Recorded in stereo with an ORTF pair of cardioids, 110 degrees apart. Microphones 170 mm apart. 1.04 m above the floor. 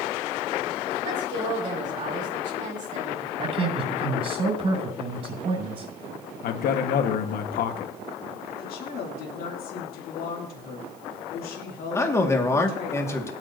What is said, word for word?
Let's feel those eyes which can't stand. Our king is becoming so perfect in his appointments. I've got another in my pocket. The child did not seem to belong to her, though she held... I know there aren't, answered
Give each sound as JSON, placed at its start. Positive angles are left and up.
{"t": 1.0, "sound": "a woman speaking", "azimuth_deg": -45, "distance_m": 6.0}
{"t": 3.4, "sound": "a man speaking", "azimuth_deg": -35, "distance_m": 7.5}
{"t": 6.4, "sound": "a man speaking", "azimuth_deg": 70, "distance_m": 1.4}
{"t": 8.6, "sound": "a woman speaking", "azimuth_deg": 65, "distance_m": 3.0}
{"t": 11.9, "sound": "a man speaking", "azimuth_deg": 15, "distance_m": 1.9}